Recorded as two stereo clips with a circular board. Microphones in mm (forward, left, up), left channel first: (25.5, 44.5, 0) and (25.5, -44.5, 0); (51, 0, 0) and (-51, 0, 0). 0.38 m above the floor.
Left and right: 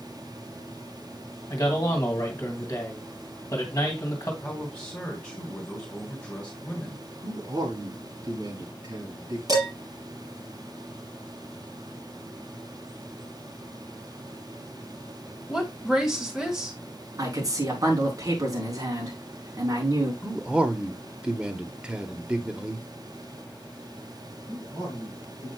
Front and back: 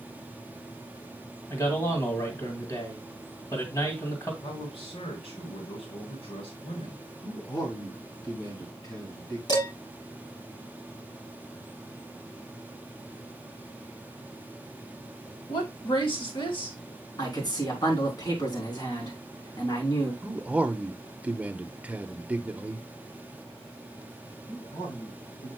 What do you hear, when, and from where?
1.5 s a man speaking: 40° left, 2 m
4.4 s a man speaking: 15° left, 3.5 m
7.2 s a man speaking: 45° right, 4.5 m
9.5 s dishes clattering: 45° right, 7 m
15.5 s a woman speaking: 5° right, 2.5 m
17.2 s a man speaking: 45° right, 3.5 m
20.2 s a man speaking: 140° right, 0.8 m
24.5 s a man speaking: 35° right, 5.5 m